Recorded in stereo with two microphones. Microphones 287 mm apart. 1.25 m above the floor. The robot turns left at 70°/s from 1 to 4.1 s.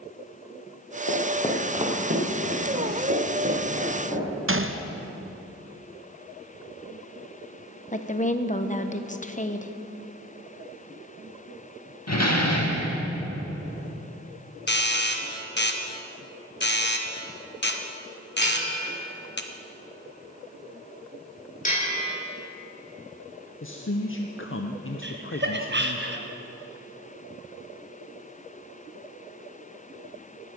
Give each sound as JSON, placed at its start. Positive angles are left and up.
{"t": 1.1, "sound": "footsteps", "side_deg": 35, "distance_m": 2.5}
{"t": 4.5, "sound": "a gunshot", "side_deg": -50, "distance_m": 0.6}
{"t": 7.9, "sound": "a woman speaking", "side_deg": 25, "distance_m": 0.7}
{"t": 12.1, "sound": "a door slam", "side_deg": 65, "distance_m": 1.5}
{"t": 14.7, "sound": "a doorbell", "side_deg": 40, "distance_m": 0.9}
{"t": 18.4, "sound": "a bell", "side_deg": 30, "distance_m": 3.0}
{"t": 23.6, "sound": "a man speaking", "side_deg": 45, "distance_m": 0.6}
{"t": 25.0, "sound": "laughter", "side_deg": -40, "distance_m": 1.4}